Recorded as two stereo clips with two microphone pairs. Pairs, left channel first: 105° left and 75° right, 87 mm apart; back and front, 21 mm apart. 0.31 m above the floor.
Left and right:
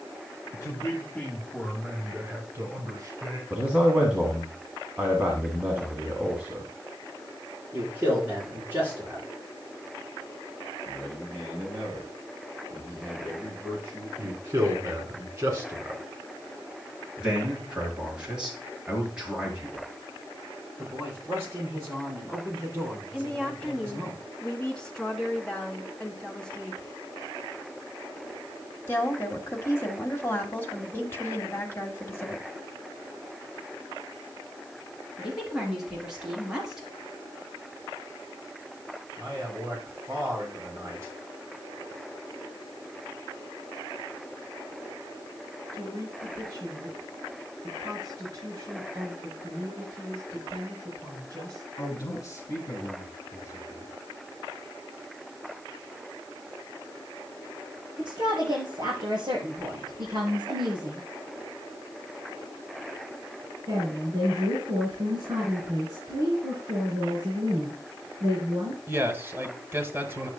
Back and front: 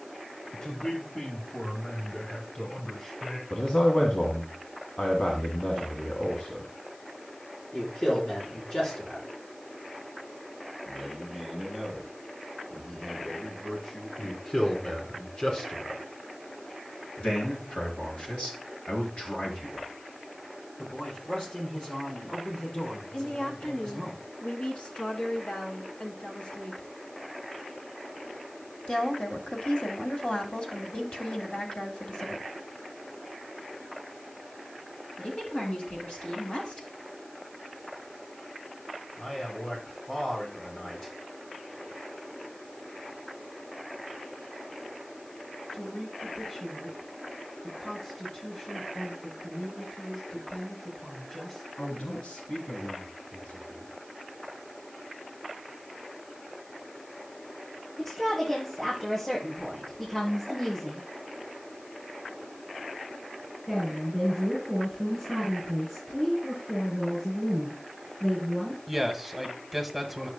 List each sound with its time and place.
0.5 s a man speaking: 135° left, 2.0 m; by 3.4 s 110° right, 3 m
3.5 s a man speaking: 150° right, 2 m
7.7 s a man speaking: 140° right, 7.5 m
10.8 s a man speaking: 135° right, 6.5 m
14.2 s a man speaking: 135° right, 3 m
17.2 s a man speaking: 155° right, 5 m
20.8 s a man speaking: 135° right, 7 m
23.1 s a woman speaking: straight behind, 2 m
28.9 s a woman speaking: 160° left, 1.8 m
35.2 s a woman speaking: 160° right, 4.5 m
39.2 s a man speaking: 135° right, 4 m
45.7 s a woman speaking: 120° right, 6 m
51.8 s a man speaking: 160° left, 4 m
58.0 s a woman speaking: 100° right, 7 m
63.7 s a woman speaking: 105° right, 4.5 m
68.9 s a man speaking: 85° right, 1.4 m